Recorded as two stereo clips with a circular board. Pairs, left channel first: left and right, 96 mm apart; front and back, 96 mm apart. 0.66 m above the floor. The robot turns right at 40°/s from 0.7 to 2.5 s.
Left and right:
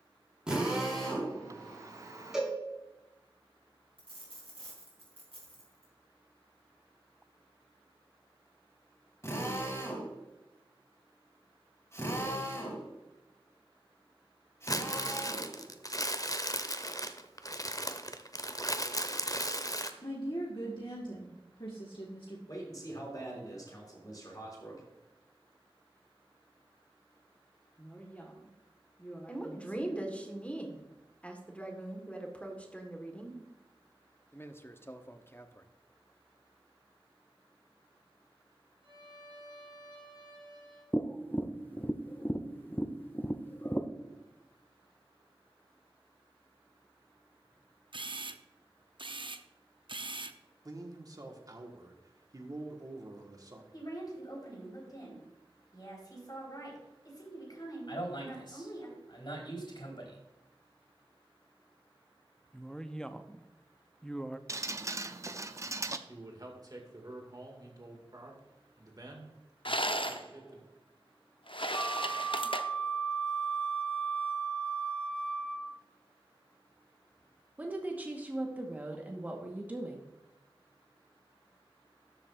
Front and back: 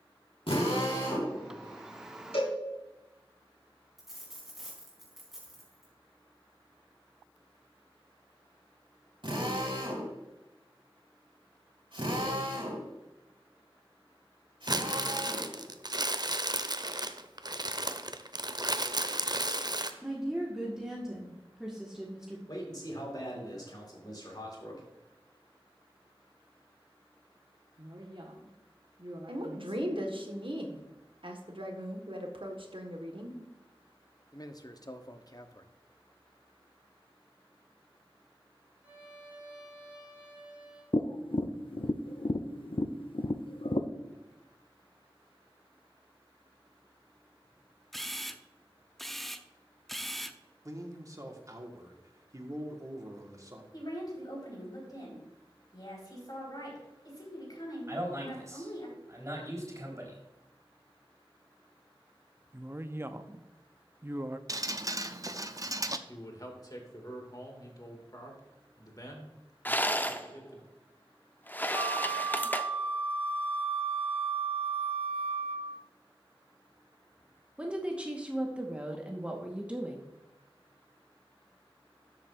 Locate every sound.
0.5 s a drill: 10° right, 5 m; by 1.3 s 15° left, 5 m
2.3 s a cowbell: 5° right, 3.5 m; by 2.6 s straight ahead, 3.5 m
4.0 s a dropped coin: 95° right, 3 m
9.2 s a drill: 150° left, 3 m
14.7 s crumpling: 140° left, 0.6 m
20.0 s a woman speaking: 100° left, 1.5 m
22.5 s a man speaking: 45° left, 3.5 m
27.8 s a woman speaking: 160° left, 1.4 m
29.3 s a woman speaking: 165° left, 1.5 m
34.3 s a man speaking: 30° left, 0.9 m
38.8 s a violin: 105° right, 5 m
40.9 s tapping: 20° left, 0.6 m
47.9 s a camera shutter: 90° right, 0.6 m
50.6 s a man speaking: 130° right, 1.4 m
53.7 s a woman speaking: 45° left, 4 m
57.9 s a man speaking: 125° left, 4 m
62.5 s a woman speaking: 165° left, 0.6 m
64.5 s dripping: 140° right, 0.6 m
66.1 s a man speaking: 45° right, 2 m
69.7 s a rattle: 70° left, 0.6 m
71.7 s a flute: 170° left, 0.9 m
77.6 s a woman speaking: 125° right, 1.1 m